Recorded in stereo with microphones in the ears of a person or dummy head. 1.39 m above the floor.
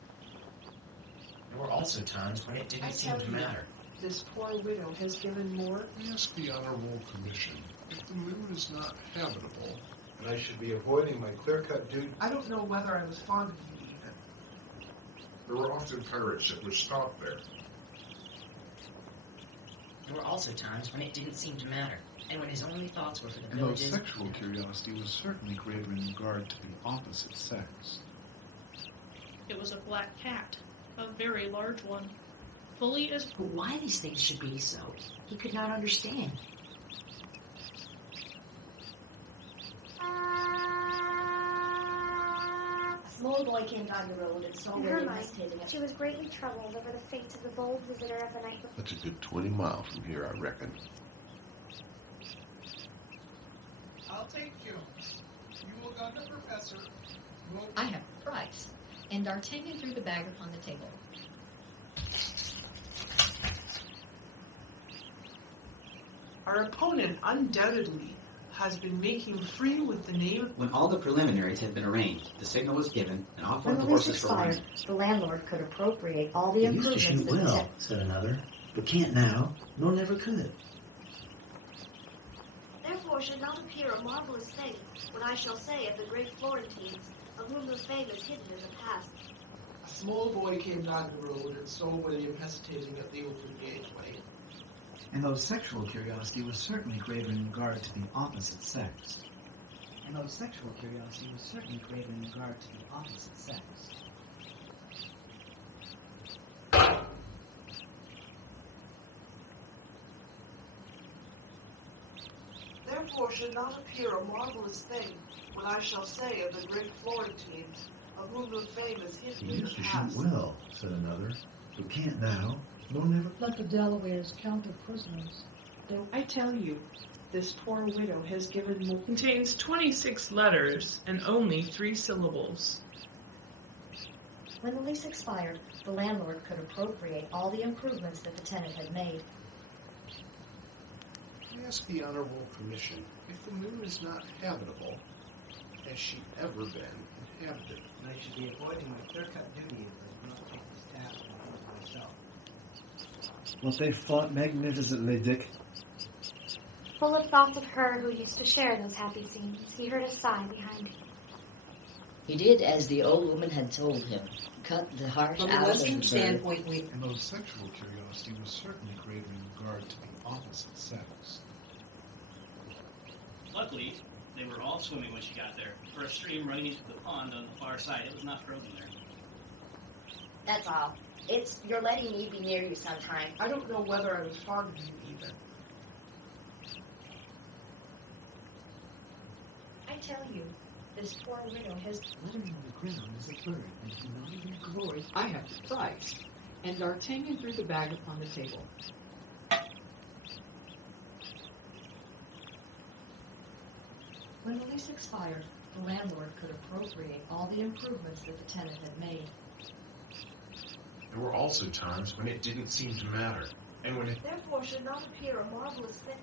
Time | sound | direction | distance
1.5 | a man speaking | 70° right (ahead or behind) | 2 m
2.8 | a woman speaking | 80° right | 1.6 m
6.0 | a man speaking | 80° right | 0.8 m
10.2 | a man speaking | 70° right (ahead or behind) | 1.7 m
12.2 | a woman speaking | 85° right | 1.7 m
15.5 | a man speaking | 70° right (ahead or behind) | 2 m
20.1 | a man speaking | 65° left (ahead or behind) | 0.9 m
23.5 | a man speaking | 60° left (ahead or behind) | 0.7 m
29.5 | a woman speaking | 45° left (ahead or behind) | 0.6 m
33.4 | a man speaking | 85° right | 2 m
40.0 | a trumpet | 60° right (ahead or behind) | 2.5 m
43.0 | a woman speaking | 55° right (ahead or behind) | 1.2 m
44.8 | a woman speaking | 15° left (ahead or behind) | 0.7 m
48.8 | a man speaking | 5° right (ahead or behind) | 0.5 m
54.1 | a woman speaking | 70° right (ahead or behind) | 2 m
57.8 | a woman speaking | 5° left (ahead or behind) | 1.2 m
62.0 | sawing | 15° left (ahead or behind) | 1.1 m
66.5 | a woman speaking | 80° left | 0.9 m
70.6 | a man speaking | 80° right | 1.1 m
73.6 | a woman speaking | 15° right (ahead or behind) | 1.0 m
76.6 | a man speaking | 80° right | 1.9 m
82.8 | a woman speaking | 70° left (ahead or behind) | 1.0 m
89.8 | a woman speaking | 80° right | 1.6 m
95.1 | a man speaking | 80° right | 2 m
100.0 | a man speaking | 75° right (ahead or behind) | 1.1 m
106.7 | knocking | 60° left (ahead or behind) | 0.8 m
112.9 | a woman speaking | 70° right (ahead or behind) | 1.8 m
119.4 | a man speaking | 50° right (ahead or behind) | 0.7 m
123.4 | a woman speaking | 50° right (ahead or behind) | 0.6 m
126.1 | a woman speaking | 30° right (ahead or behind) | 0.8 m
129.1 | a woman speaking | 60° right (ahead or behind) | 0.6 m
134.6 | a woman speaking | 20° right (ahead or behind) | 1.7 m
141.5 | a man speaking | 70° right (ahead or behind) | 0.8 m
148.0 | a man speaking | 55° right (ahead or behind) | 1.1 m
153.6 | a man speaking | 10° right (ahead or behind) | 0.5 m
157.0 | a woman speaking | 10° left (ahead or behind) | 0.8 m
162.3 | a man speaking | 50° left (ahead or behind) | 0.6 m
165.4 | a woman speaking | 40° right (ahead or behind) | 1.5 m
166.9 | a man speaking | 55° right (ahead or behind) | 0.9 m
173.5 | a man speaking | 65° right (ahead or behind) | 1.9 m
180.5 | a woman speaking | 65° right (ahead or behind) | 1.7 m
183.4 | a woman speaking | 15° right (ahead or behind) | 1.4 m
189.9 | a woman speaking | 35° right (ahead or behind) | 1.4 m
192.2 | a man speaking | 55° right (ahead or behind) | 0.8 m
195.2 | a woman speaking | 10° left (ahead or behind) | 0.8 m
199.5 | tapping | 20° right (ahead or behind) | 0.7 m
204.4 | a woman speaking | 80° right | 0.9 m
211.1 | a man speaking | 70° right (ahead or behind) | 1.9 m
214.2 | a woman speaking | 60° right (ahead or behind) | 1.7 m